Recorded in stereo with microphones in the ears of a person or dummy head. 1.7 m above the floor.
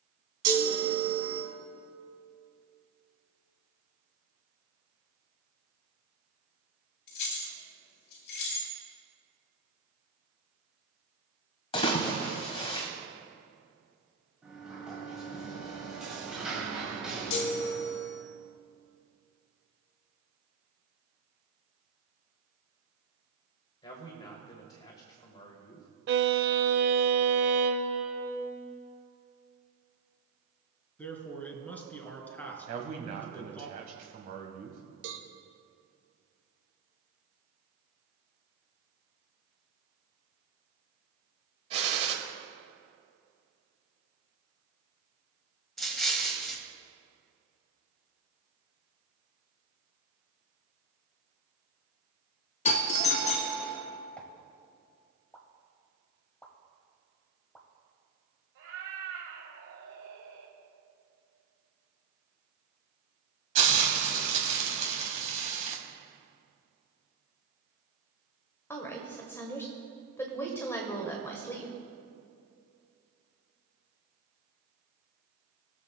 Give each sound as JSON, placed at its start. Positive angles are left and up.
{"t": 0.4, "sound": "a chime", "side_deg": -65, "distance_m": 3.0}
{"t": 7.1, "sound": "keys jangling", "side_deg": 55, "distance_m": 1.4}
{"t": 11.7, "sound": "a splash", "side_deg": 35, "distance_m": 1.2}
{"t": 14.4, "sound": "a sliding door", "side_deg": 0, "distance_m": 2.0}
{"t": 17.3, "sound": "a chime", "side_deg": 65, "distance_m": 0.8}
{"t": 23.8, "sound": "a man speaking", "side_deg": 30, "distance_m": 1.5}
{"t": 26.1, "sound": "a violin", "side_deg": -60, "distance_m": 0.7}
{"t": 31.0, "sound": "a man speaking", "side_deg": 5, "distance_m": 1.9}
{"t": 32.7, "sound": "a man speaking", "side_deg": -40, "distance_m": 1.4}
{"t": 35.0, "sound": "a cowbell", "side_deg": -75, "distance_m": 1.1}
{"t": 41.7, "sound": "a gunshot", "side_deg": -40, "distance_m": 1.2}
{"t": 45.8, "sound": "an explosion", "side_deg": -5, "distance_m": 1.6}
{"t": 52.6, "sound": "a doorbell", "side_deg": 40, "distance_m": 0.8}
{"t": 54.2, "sound": "a pop", "side_deg": 10, "distance_m": 0.9}
{"t": 58.5, "sound": "a cat meowing", "side_deg": -70, "distance_m": 2.5}
{"t": 63.5, "sound": "a hiss", "side_deg": -50, "distance_m": 2.0}
{"t": 68.7, "sound": "a woman speaking", "side_deg": 20, "distance_m": 1.2}